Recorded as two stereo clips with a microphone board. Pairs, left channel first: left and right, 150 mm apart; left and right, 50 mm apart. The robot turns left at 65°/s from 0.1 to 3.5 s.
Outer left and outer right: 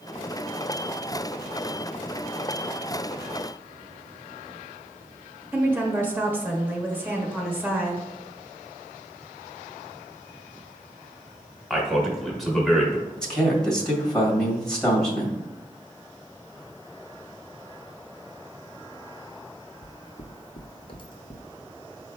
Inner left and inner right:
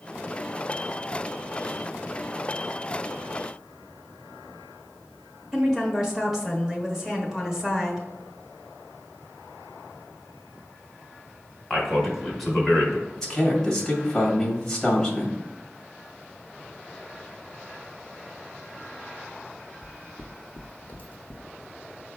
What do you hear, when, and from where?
5.5 s a woman speaking: 10° right (ahead or behind), 1.0 m
11.7 s a man speaking: centre (ahead or behind), 1.3 m
13.2 s a man speaking: 5° left (ahead or behind), 1.8 m
19.8 s footsteps: 65° left (ahead or behind), 0.7 m; by 21.5 s 25° left (ahead or behind), 1.1 m